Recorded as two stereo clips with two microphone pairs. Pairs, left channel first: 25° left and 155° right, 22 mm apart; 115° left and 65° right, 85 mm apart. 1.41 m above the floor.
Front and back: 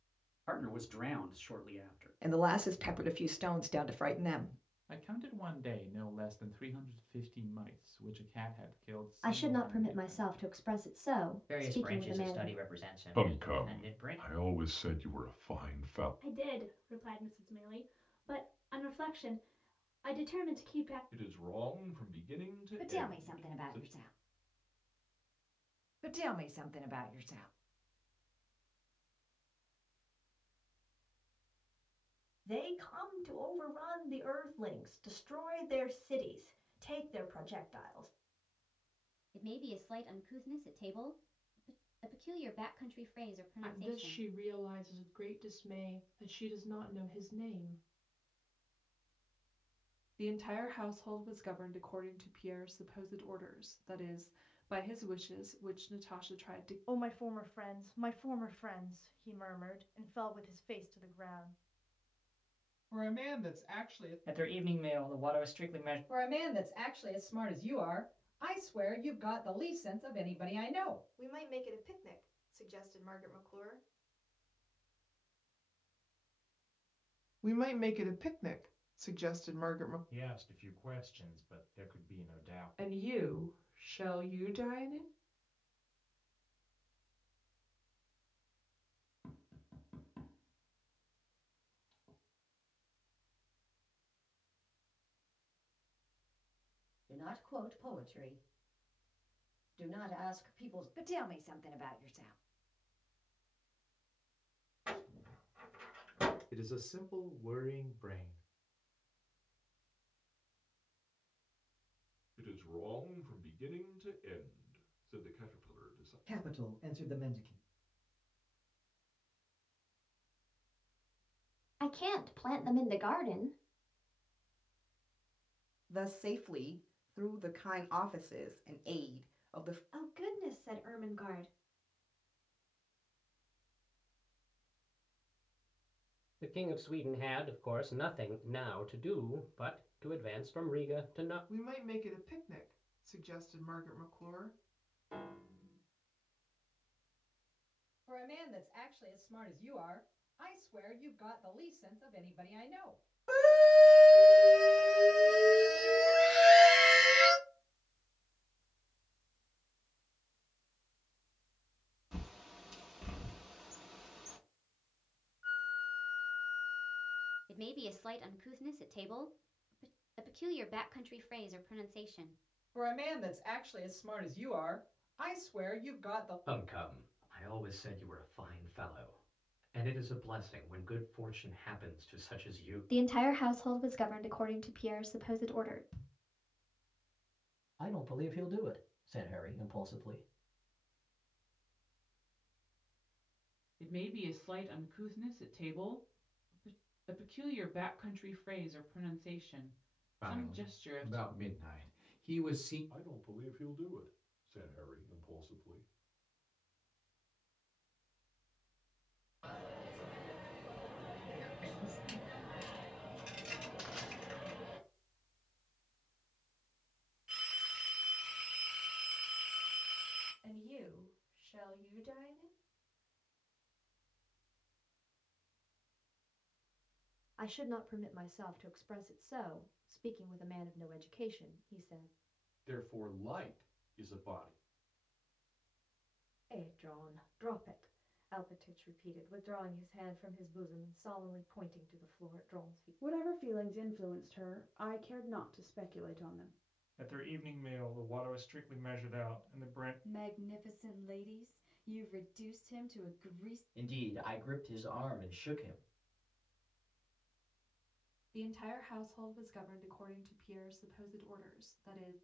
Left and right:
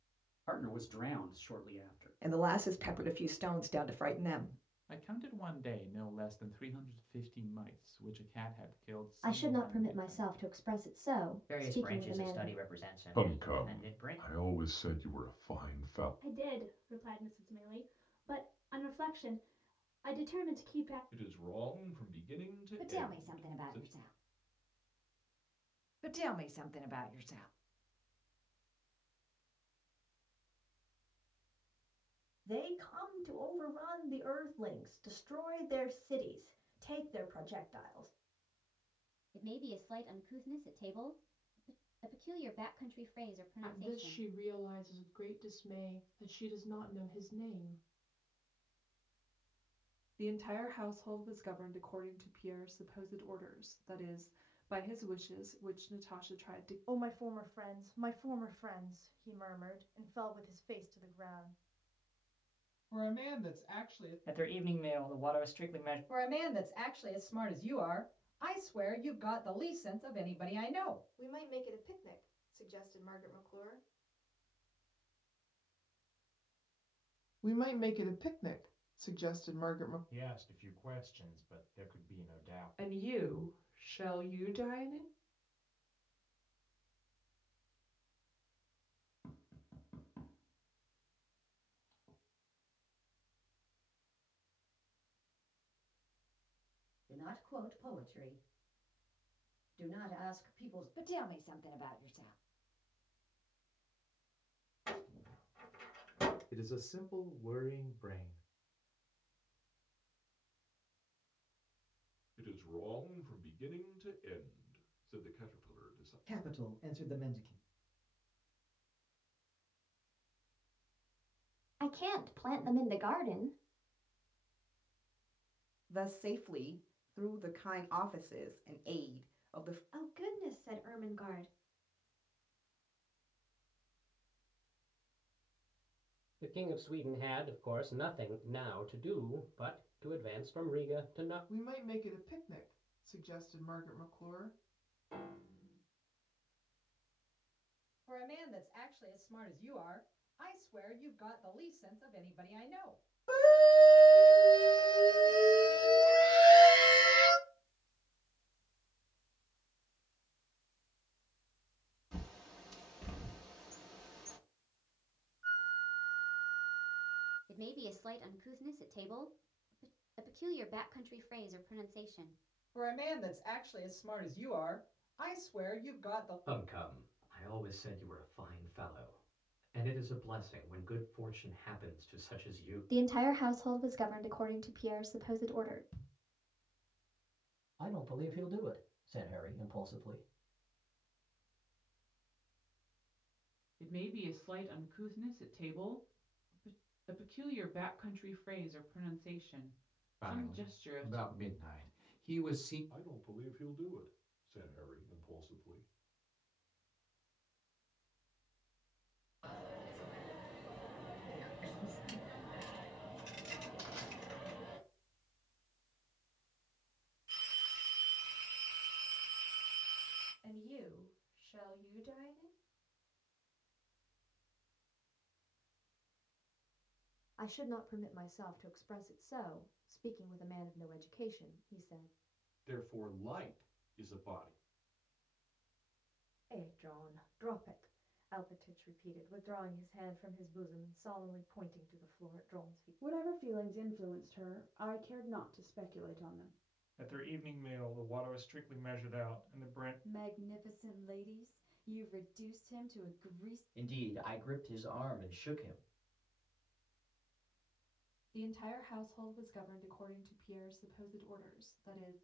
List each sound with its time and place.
0.5 s a man speaking: 90° left, 0.9 m
2.2 s a woman speaking: 130° right, 0.5 m
4.9 s a man speaking: 165° right, 0.6 m
9.2 s a woman speaking: 100° right, 1.1 m
11.5 s a man speaking: 175° left, 0.7 m
13.2 s a man speaking: 145° left, 0.5 m
16.2 s a woman speaking: 115° right, 1.2 m
21.1 s a man speaking: 160° right, 1.2 m
22.8 s a woman speaking: 35° right, 0.7 m
26.0 s a woman speaking: 165° right, 0.5 m
32.5 s a woman speaking: 105° right, 1.4 m
39.3 s a woman speaking: 100° right, 1.2 m
43.6 s a woman speaking: 155° left, 0.8 m
50.2 s a woman speaking: 120° right, 0.6 m
56.9 s a woman speaking: 20° right, 0.5 m
62.9 s a woman speaking: 115° left, 1.2 m
64.3 s a man speaking: straight behind, 0.7 m
66.1 s a woman speaking: 160° right, 1.3 m
71.2 s a woman speaking: 125° left, 1.0 m
77.4 s a woman speaking: 125° left, 0.6 m
80.1 s a man speaking: 170° right, 0.9 m
82.8 s a woman speaking: 170° right, 1.0 m
89.2 s tapping: 65° left, 0.7 m
97.1 s a woman speaking: 135° right, 1.2 m
101.0 s a woman speaking: 105° left, 0.6 m
104.9 s a door slam: 160° right, 1.4 m
106.5 s a man speaking: 70° left, 0.6 m
112.4 s a man speaking: 160° right, 1.8 m
116.3 s a man speaking: 150° right, 0.6 m
121.8 s a woman speaking: 5° left, 0.7 m
125.9 s a woman speaking: 135° right, 0.5 m
129.9 s a woman speaking: 140° right, 1.0 m
136.4 s a man speaking: 70° right, 0.5 m
141.5 s a woman speaking: 125° left, 1.1 m
145.1 s a piano: 155° right, 1.6 m
148.1 s a woman speaking: 150° right, 1.9 m
153.3 s a scream: 130° left, 1.1 m
162.1 s a bird: 170° right, 0.9 m
165.4 s a flute: 150° right, 2.0 m
167.5 s a woman speaking: 95° right, 0.5 m
172.8 s a woman speaking: 150° left, 0.9 m
176.5 s a man speaking: 130° right, 1.5 m
182.9 s a woman speaking: 20° right, 0.6 m
185.9 s a thud: 80° left, 0.7 m
187.8 s a man speaking: 85° right, 0.9 m
193.8 s a woman speaking: 135° right, 0.8 m
200.2 s a man speaking: 155° right, 1.3 m
202.9 s a man speaking: 150° right, 1.4 m
209.4 s a dropped coin: 150° right, 2.5 m
213.8 s crushing: 120° right, 1.8 m
217.3 s a phone ringing: 105° right, 1.0 m
220.4 s a woman speaking: 155° right, 1.6 m
227.4 s a woman speaking: 160° left, 0.6 m
232.7 s a man speaking: 145° right, 1.4 m
236.5 s a woman speaking: 120° right, 1.0 m
243.0 s a woman speaking: 100° right, 0.5 m
247.0 s a man speaking: 140° right, 0.9 m
250.0 s a woman speaking: 105° right, 1.6 m
253.8 s a man speaking: 145° right, 1.8 m
258.3 s a woman speaking: 125° left, 1.1 m